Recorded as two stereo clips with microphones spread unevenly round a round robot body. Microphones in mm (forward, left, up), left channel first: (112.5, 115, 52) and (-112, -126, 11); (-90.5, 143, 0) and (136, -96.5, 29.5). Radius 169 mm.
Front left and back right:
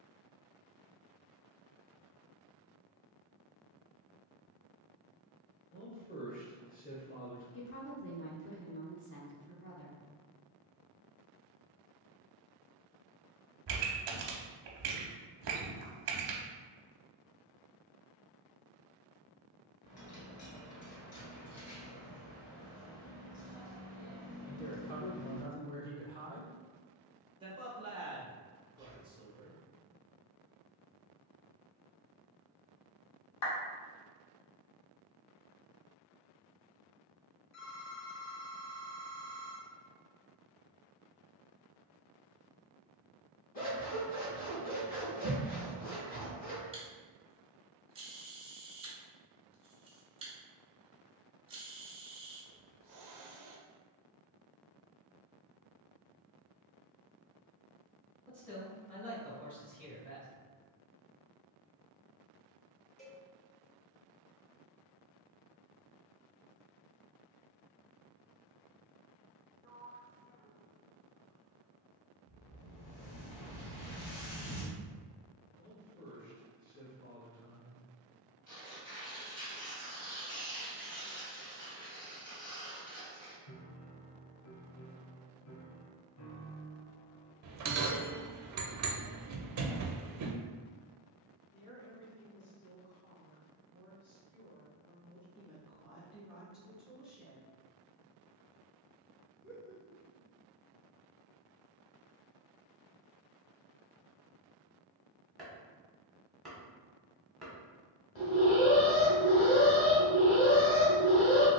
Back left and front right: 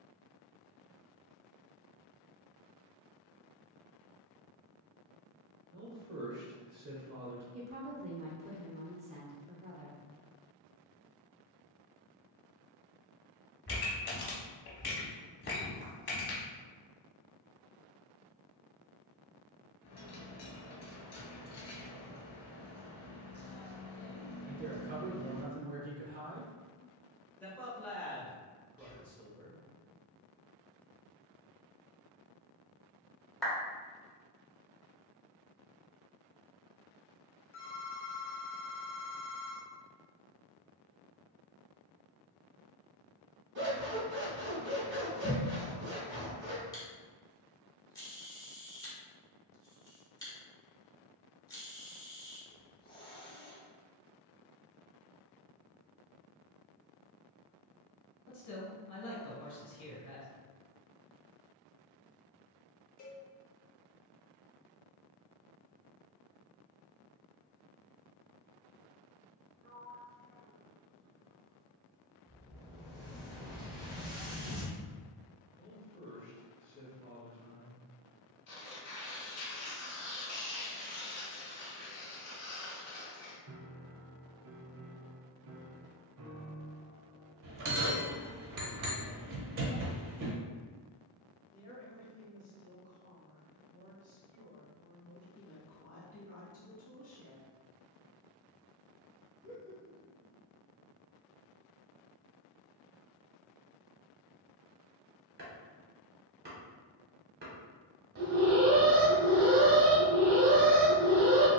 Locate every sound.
5.7 s a man speaking: 10° right, 0.9 m
7.5 s a woman speaking: 15° left, 0.9 m
13.7 s a pop: 165° right, 0.7 m
19.8 s a dropped coin: 85° left, 1.1 m
24.4 s a man speaking: 30° right, 0.8 m
27.4 s a man speaking: 160° right, 1.0 m
28.8 s whispering: 85° right, 0.8 m
33.4 s a clap: 50° left, 0.9 m
37.5 s a phone ringing: 90° left, 1.9 m
43.5 s scissors: 10° right, 1.5 m
46.7 s a camera shutter: 170° right, 1.0 m
52.5 s a hiss: 155° right, 0.8 m
58.3 s a man speaking: 140° left, 1.7 m
63.0 s a cowbell: 110° left, 0.9 m
69.6 s a sliding door: 50° right, 0.8 m
72.3 s an explosion: 30° left, 0.8 m
75.6 s a man speaking: 75° left, 1.6 m
78.5 s tearing paper: 115° left, 1.7 m
83.5 s a piano: straight ahead, 0.5 m
87.4 s a bell: 100° right, 0.5 m
91.5 s a woman speaking: 70° left, 1.6 m
95.3 s a woman speaking: 155° left, 1.1 m
99.4 s laughter: 70° left, 2.0 m
105.4 s chopping: 60° right, 1.1 m
108.2 s an alarm: 5° right, 1.3 m